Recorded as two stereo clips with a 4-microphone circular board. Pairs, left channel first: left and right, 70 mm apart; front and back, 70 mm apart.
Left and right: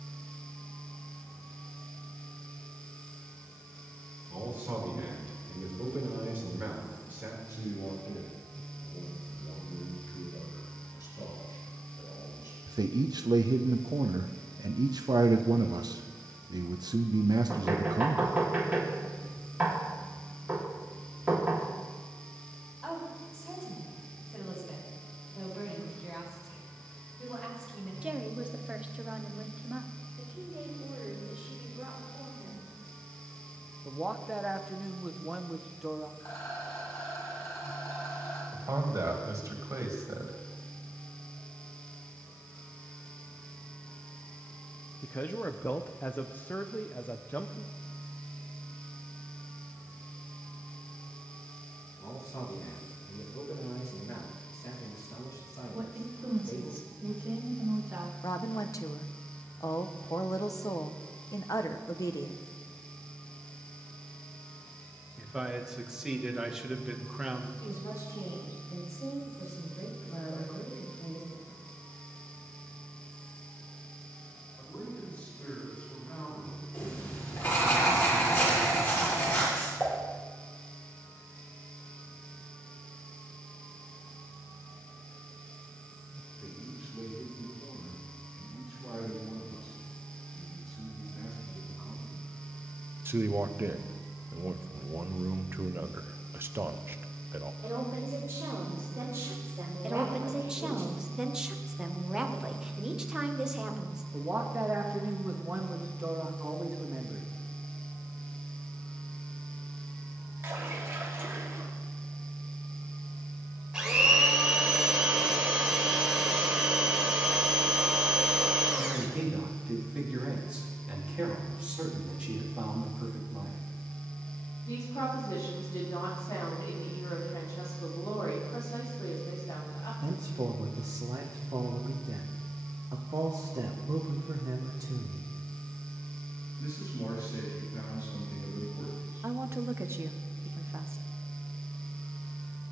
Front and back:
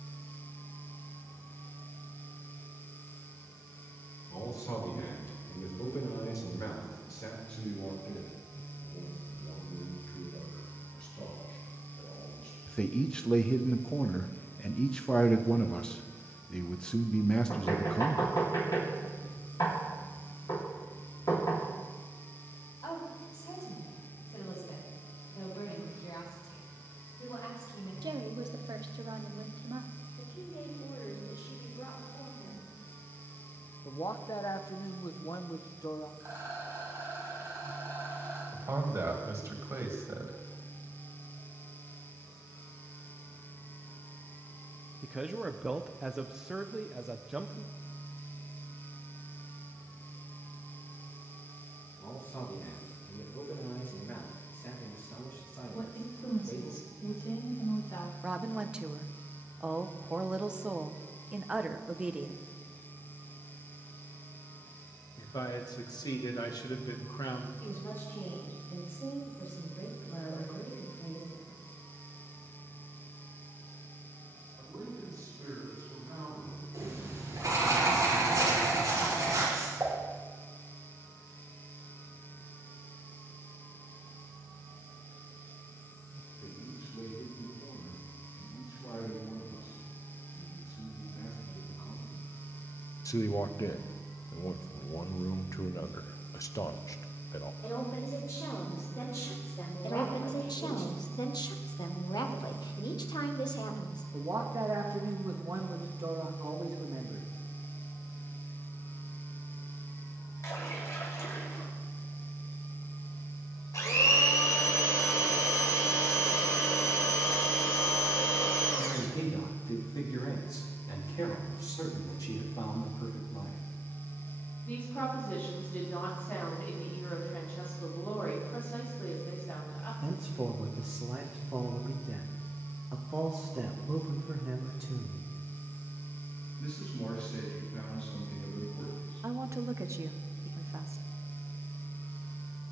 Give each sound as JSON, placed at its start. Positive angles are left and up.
{"t": 4.3, "sound": "a man speaking", "azimuth_deg": -30, "distance_m": 4.5}
{"t": 7.5, "sound": "a man speaking", "azimuth_deg": 70, "distance_m": 4.5}
{"t": 12.7, "sound": "a man speaking", "azimuth_deg": -80, "distance_m": 0.5}
{"t": 17.5, "sound": "knocking", "azimuth_deg": -25, "distance_m": 3.0}
{"t": 22.8, "sound": "a woman speaking", "azimuth_deg": 10, "distance_m": 6.5}
{"t": 28.0, "sound": "a woman speaking", "azimuth_deg": -165, "distance_m": 1.1}
{"t": 30.2, "sound": "a woman speaking", "azimuth_deg": -15, "distance_m": 5.5}
{"t": 33.9, "sound": "a man speaking", "azimuth_deg": -5, "distance_m": 0.8}
{"t": 36.2, "sound": "a rattle", "azimuth_deg": 130, "distance_m": 6.5}
{"t": 38.5, "sound": "a man speaking", "azimuth_deg": -130, "distance_m": 2.0}
{"t": 45.0, "sound": "a man speaking", "azimuth_deg": 105, "distance_m": 0.5}
{"t": 52.0, "sound": "a man speaking", "azimuth_deg": 55, "distance_m": 3.0}
{"t": 55.7, "sound": "a woman speaking", "azimuth_deg": -25, "distance_m": 1.9}
{"t": 58.2, "sound": "a woman speaking", "azimuth_deg": 105, "distance_m": 0.8}
{"t": 65.2, "sound": "a man speaking", "azimuth_deg": -10, "distance_m": 1.4}
{"t": 67.6, "sound": "a woman speaking", "azimuth_deg": 55, "distance_m": 5.5}
{"t": 74.6, "sound": "a man speaking", "azimuth_deg": 145, "distance_m": 6.5}
{"t": 76.7, "sound": "writing", "azimuth_deg": 140, "distance_m": 5.5}
{"t": 79.8, "sound": "dishes clattering", "azimuth_deg": 130, "distance_m": 3.5}
{"t": 86.3, "sound": "a man speaking", "azimuth_deg": 0, "distance_m": 4.0}
{"t": 93.0, "sound": "a man speaking", "azimuth_deg": -35, "distance_m": 0.8}
{"t": 97.6, "sound": "a woman speaking", "azimuth_deg": -40, "distance_m": 5.0}
{"t": 99.8, "sound": "a woman speaking", "azimuth_deg": -10, "distance_m": 1.3}
{"t": 104.1, "sound": "a man speaking", "azimuth_deg": -150, "distance_m": 1.6}
{"t": 110.4, "sound": "a splash", "azimuth_deg": -35, "distance_m": 2.5}
{"t": 113.7, "sound": "a blender", "azimuth_deg": -15, "distance_m": 2.0}
{"t": 118.8, "sound": "a man speaking", "azimuth_deg": -15, "distance_m": 4.0}
{"t": 124.7, "sound": "a woman speaking", "azimuth_deg": 60, "distance_m": 3.0}
{"t": 130.0, "sound": "a man speaking", "azimuth_deg": -100, "distance_m": 1.1}
{"t": 136.6, "sound": "a man speaking", "azimuth_deg": 70, "distance_m": 3.5}
{"t": 139.2, "sound": "a woman speaking", "azimuth_deg": -140, "distance_m": 0.8}